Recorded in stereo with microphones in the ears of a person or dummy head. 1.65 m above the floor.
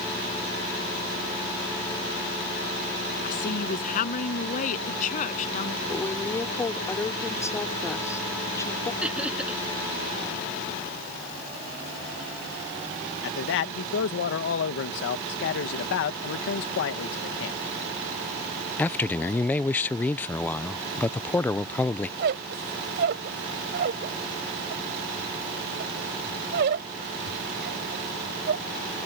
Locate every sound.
3.2 s a woman speaking: 50° left (ahead or behind); by 5.8 s 45° left (ahead or behind)
5.9 s a woman speaking: 15° left (ahead or behind)
9.0 s laughter: 5° right (ahead or behind)
13.2 s a man speaking: 65° left (ahead or behind)
18.8 s a man speaking: 10° left (ahead or behind)
22.2 s a squeak: 60° right (ahead or behind)